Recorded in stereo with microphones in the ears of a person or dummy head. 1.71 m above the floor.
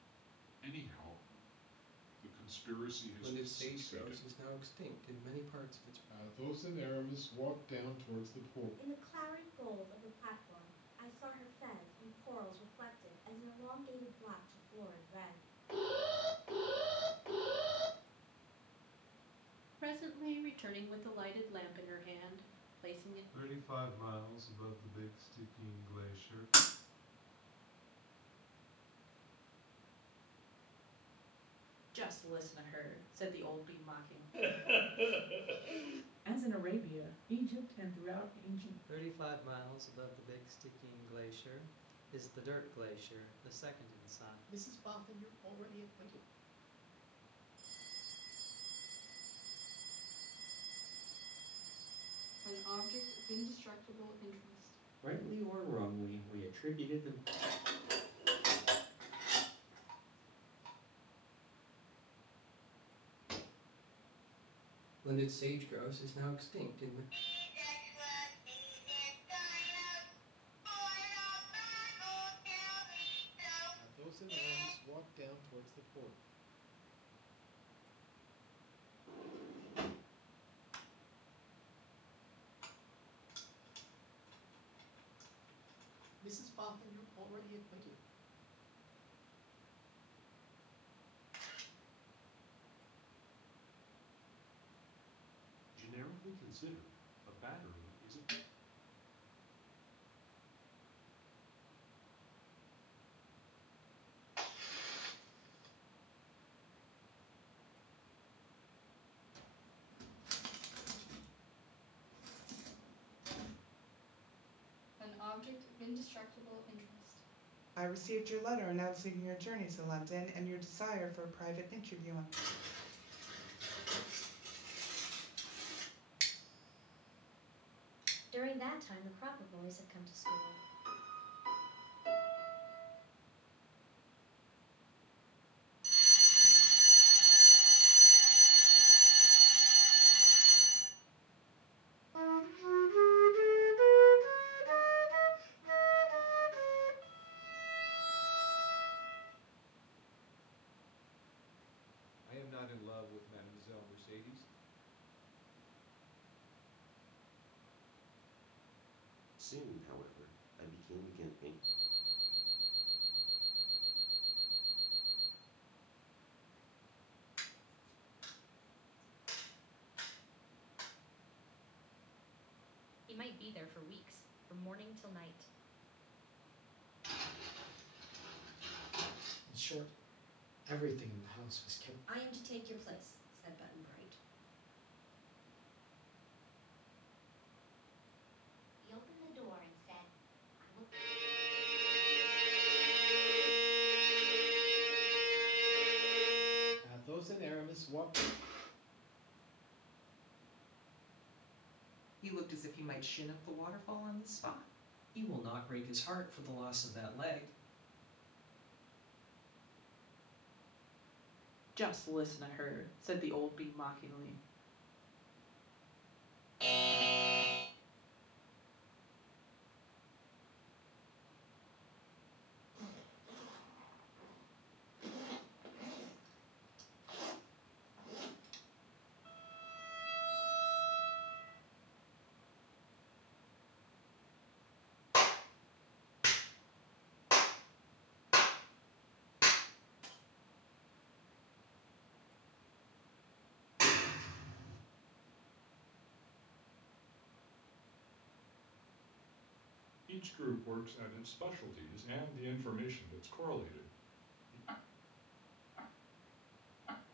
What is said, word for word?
Anyhow, the conspiracy has When its sage grouse is now extinct in many parts of its... Athos and Aramis walked down towards the pool. In the cloudy gold of the platform, I saw her fez and corals reflected as an elongated blotch of florid red. Presently, returning with a lighted lamp in her hand, placing it thirty-five miles above the Big Stickeen Glacier. Just listen to her, said the old bee, mocking. As in Arabia, Egypt, and throughout ancient... Thirty-five miles above the Big Stickeen Glacier is the Dirt Glacier, the second in size. Missus Boffin, you're already acquainted. An object of indestructible interest. Rightly or wrongly, we attributed them... When its sage grouse is now extinct in the... Athos and Aramis walked down towards the port. Missus Boffin, you're already acquainted. Generically considered, a battery is a... An object of indestructible interest. I received your letter announcing your journey to London and your desire for a private interview. During that time, the Cropper boys had come to school. I am not in love with Mademoiselle Mercedes. Soon, however, I became again angry. He might be there for weeks, from morning till night. In short, everything in the house was kept... I am to take your place, said Button-Bright. He opened the door and said, I will... Athos and Aramis walked... He looked as if he might shin up the waterfall on the spot. He will not break his heart for the loss of that leg. Just listen to her, said the old bee mockingly. Each group works at its specialties and the information that's correlated.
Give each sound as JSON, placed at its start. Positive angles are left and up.
{"t": 0.6, "sound": "a man speaking", "side_deg": 0, "distance_m": 1.8}
{"t": 3.2, "sound": "a man speaking", "side_deg": -60, "distance_m": 1.0}
{"t": 6.1, "sound": "a man speaking", "side_deg": 35, "distance_m": 1.4}
{"t": 8.8, "sound": "a woman speaking", "side_deg": -40, "distance_m": 1.2}
{"t": 15.7, "sound": "an alarm", "side_deg": 0, "distance_m": 2.5}
{"t": 19.8, "sound": "a woman speaking", "side_deg": -40, "distance_m": 0.7}
{"t": 23.3, "sound": "a man speaking", "side_deg": 0, "distance_m": 2.5}
{"t": 26.5, "sound": "breaking glass", "side_deg": 35, "distance_m": 2.0}
{"t": 31.9, "sound": "a woman speaking", "side_deg": -70, "distance_m": 1.4}
{"t": 34.3, "sound": "laughter", "side_deg": 5, "distance_m": 1.0}
{"t": 36.2, "sound": "a woman speaking", "side_deg": 10, "distance_m": 2.0}
{"t": 38.9, "sound": "a man speaking", "side_deg": -70, "distance_m": 0.8}
{"t": 44.5, "sound": "a man speaking", "side_deg": -40, "distance_m": 1.4}
{"t": 47.6, "sound": "a bell", "side_deg": -30, "distance_m": 1.7}
{"t": 52.4, "sound": "a woman speaking", "side_deg": -15, "distance_m": 1.3}
{"t": 55.0, "sound": "a man speaking", "side_deg": -35, "distance_m": 1.0}
{"t": 57.3, "sound": "dishes clattering", "side_deg": -45, "distance_m": 1.3}
{"t": 63.3, "sound": "a pop", "side_deg": 0, "distance_m": 0.8}
{"t": 65.0, "sound": "a man speaking", "side_deg": -70, "distance_m": 1.0}
{"t": 67.1, "sound": "singing", "side_deg": -5, "distance_m": 0.8}
{"t": 73.7, "sound": "a man speaking", "side_deg": -50, "distance_m": 0.8}
{"t": 79.1, "sound": "a sliding door", "side_deg": -35, "distance_m": 0.8}
{"t": 80.7, "sound": "crushing", "side_deg": -50, "distance_m": 2.5}
{"t": 82.6, "sound": "keys jangling", "side_deg": 15, "distance_m": 1.1}
{"t": 86.2, "sound": "a man speaking", "side_deg": -35, "distance_m": 1.0}
{"t": 91.3, "sound": "a camera shutter", "side_deg": -60, "distance_m": 1.0}
{"t": 95.7, "sound": "a man speaking", "side_deg": -35, "distance_m": 0.9}
{"t": 98.3, "sound": "a snare drum", "side_deg": 0, "distance_m": 2.5}
{"t": 104.4, "sound": "a crack", "side_deg": -10, "distance_m": 1.9}
{"t": 109.3, "sound": "a cupboard door", "side_deg": -50, "distance_m": 0.6}
{"t": 115.0, "sound": "a woman speaking", "side_deg": 0, "distance_m": 2.5}
{"t": 117.8, "sound": "a woman speaking", "side_deg": -30, "distance_m": 0.9}
{"t": 122.3, "sound": "footsteps", "side_deg": 15, "distance_m": 1.9}
{"t": 126.2, "sound": "scissors", "side_deg": -85, "distance_m": 2.0}
{"t": 128.3, "sound": "a woman speaking", "side_deg": -25, "distance_m": 1.1}
{"t": 130.2, "sound": "a piano", "side_deg": -35, "distance_m": 0.8}
{"t": 135.8, "sound": "a fire alarm", "side_deg": -5, "distance_m": 0.9}
{"t": 142.2, "sound": "a flute", "side_deg": -70, "distance_m": 0.5}
{"t": 147.0, "sound": "a violin", "side_deg": -50, "distance_m": 0.7}
{"t": 152.3, "sound": "a man speaking", "side_deg": 50, "distance_m": 0.8}
{"t": 159.4, "sound": "a man speaking", "side_deg": -55, "distance_m": 0.7}
{"t": 161.6, "sound": "an alarm clock", "side_deg": 20, "distance_m": 0.9}
{"t": 167.4, "sound": "a dropped coin", "side_deg": 20, "distance_m": 1.5}
{"t": 173.1, "sound": "a woman speaking", "side_deg": -10, "distance_m": 0.7}
{"t": 177.0, "sound": "footsteps", "side_deg": 0, "distance_m": 2.0}
{"t": 179.5, "sound": "a man speaking", "side_deg": -40, "distance_m": 1.3}
{"t": 182.1, "sound": "a woman speaking", "side_deg": -45, "distance_m": 1.6}
{"t": 188.8, "sound": "a woman speaking", "side_deg": -5, "distance_m": 2.5}
{"t": 190.9, "sound": "a violin", "side_deg": -50, "distance_m": 1.0}
{"t": 196.8, "sound": "a man speaking", "side_deg": 15, "distance_m": 1.3}
{"t": 198.1, "sound": "a gunshot", "side_deg": -40, "distance_m": 0.9}
{"t": 202.2, "sound": "a woman speaking", "side_deg": 50, "distance_m": 0.9}
{"t": 205.1, "sound": "a man speaking", "side_deg": 0, "distance_m": 2.5}
{"t": 211.8, "sound": "a woman speaking", "side_deg": 10, "distance_m": 0.9}
{"t": 216.6, "sound": "a buzzer", "side_deg": 5, "distance_m": 0.8}
{"t": 222.8, "sound": "a zipper", "side_deg": -20, "distance_m": 1.2}
{"t": 229.2, "sound": "a violin", "side_deg": 5, "distance_m": 1.8}
{"t": 235.1, "sound": "a clap", "side_deg": 20, "distance_m": 1.1}
{"t": 240.0, "sound": "a dropped coin", "side_deg": -5, "distance_m": 1.4}
{"t": 243.8, "sound": "a clap", "side_deg": -60, "distance_m": 1.6}
{"t": 250.1, "sound": "a man speaking", "side_deg": -45, "distance_m": 0.9}
{"t": 254.7, "sound": "ticking", "side_deg": 10, "distance_m": 2.5}